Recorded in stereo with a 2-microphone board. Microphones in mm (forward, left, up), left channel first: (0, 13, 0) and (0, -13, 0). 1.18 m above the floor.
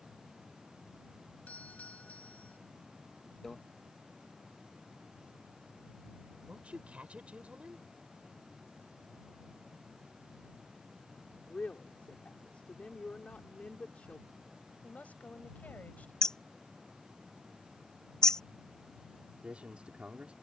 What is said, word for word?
Won't you catch it, gentlemen? Really, if it happens to them, you are not men but children. We must go in the carriage. Petitions to Congress?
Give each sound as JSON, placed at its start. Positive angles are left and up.
{"t": 1.5, "sound": "a doorbell", "side_deg": 80}
{"t": 3.4, "sound": "a microwave", "side_deg": 15}
{"t": 6.5, "sound": "a woman speaking", "side_deg": -55}
{"t": 11.5, "sound": "a woman speaking", "side_deg": 60}
{"t": 14.8, "sound": "a woman speaking", "side_deg": 90}
{"t": 16.2, "sound": "hammering", "side_deg": 30}
{"t": 19.4, "sound": "a man speaking", "side_deg": -50}